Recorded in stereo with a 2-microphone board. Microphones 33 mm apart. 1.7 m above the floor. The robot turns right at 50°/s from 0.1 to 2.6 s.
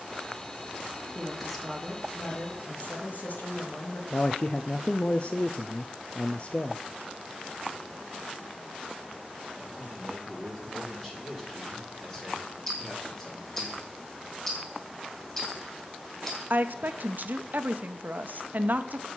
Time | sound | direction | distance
1.1 | a woman speaking | 15° right | 3 m
4.1 | a man speaking | 40° left (ahead or behind) | 0.6 m
9.6 | a man speaking | 10° left (ahead or behind) | 4 m
12.7 | ticking | 10° left (ahead or behind) | 6.5 m
16.5 | a woman speaking | 65° right (ahead or behind) | 0.8 m